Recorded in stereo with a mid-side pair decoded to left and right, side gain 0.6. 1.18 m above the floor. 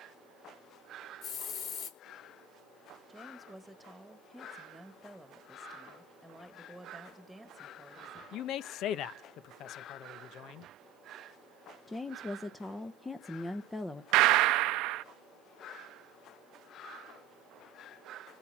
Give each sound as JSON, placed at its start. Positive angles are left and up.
{"t": 1.2, "sound": "a hiss", "azimuth_deg": 55, "distance_m": 4.5}
{"t": 3.1, "sound": "a woman speaking", "azimuth_deg": -5, "distance_m": 2.0}
{"t": 8.3, "sound": "a man speaking", "azimuth_deg": 60, "distance_m": 0.9}
{"t": 11.9, "sound": "a woman speaking", "azimuth_deg": 15, "distance_m": 0.9}
{"t": 14.1, "sound": "a gunshot", "azimuth_deg": -70, "distance_m": 0.7}